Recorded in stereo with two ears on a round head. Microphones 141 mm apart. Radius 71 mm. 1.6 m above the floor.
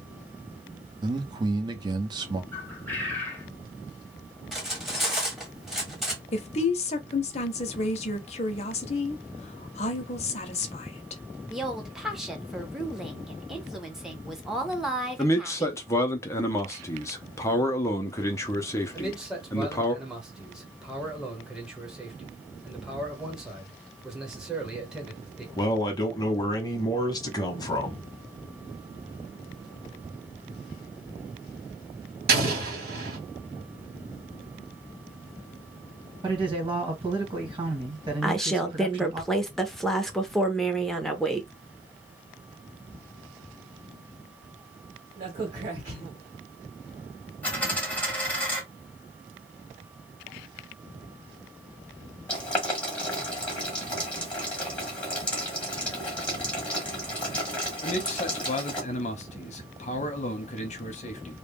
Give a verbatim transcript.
And the queen again small. If these circumstances raise your curiosity, I will satisfy it. The old passion for ruling and influencing was all alive. Amidst such violent animosities, power alone could ensure safety. Amidst such and violent the power animosities, power alone could ensure safety, and the power of one side was necessarily attended with danger. Well, I don't know where any more is to come from. But it is a law of political economy that I shall then replace the flask before Mariana wait. Knuckle crack. Amidst such violent animosities, power alone could ensure safety.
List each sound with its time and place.
1.0 s a man speaking: 30° right (ahead or behind), 0.7 m
2.5 s a bird: 10° left (ahead or behind), 1.0 m
4.5 s cutlery clinking: centre (ahead or behind), 1.1 m
6.3 s a woman speaking: 40° left (ahead or behind), 0.6 m
11.5 s a woman speaking: 5° right (ahead or behind), 0.8 m
15.2 s a man speaking: 20° left (ahead or behind), 0.5 m
18.9 s a man speaking: 5° right (ahead or behind), 1.0 m
25.6 s a man speaking: 25° left (ahead or behind), 0.8 m
32.3 s an explosion: 65° right (ahead or behind), 1.3 m
36.2 s a man speaking: 30° right (ahead or behind), 1.2 m
38.2 s a woman speaking: centre (ahead or behind), 0.6 m
45.2 s a crack: 40° right (ahead or behind), 1.8 m
47.4 s a dropped coin: 10° left (ahead or behind), 1.4 m
52.3 s boiling: 10° left (ahead or behind), 1.5 m
57.8 s a man speaking: 45° left (ahead or behind), 0.7 m